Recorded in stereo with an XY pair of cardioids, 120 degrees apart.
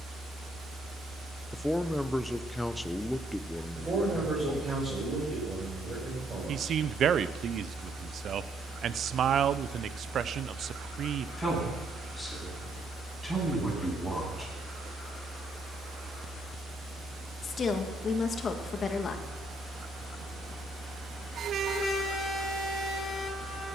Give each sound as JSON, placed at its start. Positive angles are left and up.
{"t": 1.5, "sound": "a man speaking", "azimuth_deg": 10, "distance_m": 0.9}
{"t": 3.8, "sound": "a man speaking", "azimuth_deg": -20, "distance_m": 6.5}
{"t": 6.5, "sound": "a man speaking", "azimuth_deg": -45, "distance_m": 0.7}
{"t": 11.4, "sound": "a man speaking", "azimuth_deg": -5, "distance_m": 9.5}
{"t": 17.4, "sound": "a woman speaking", "azimuth_deg": 40, "distance_m": 2.0}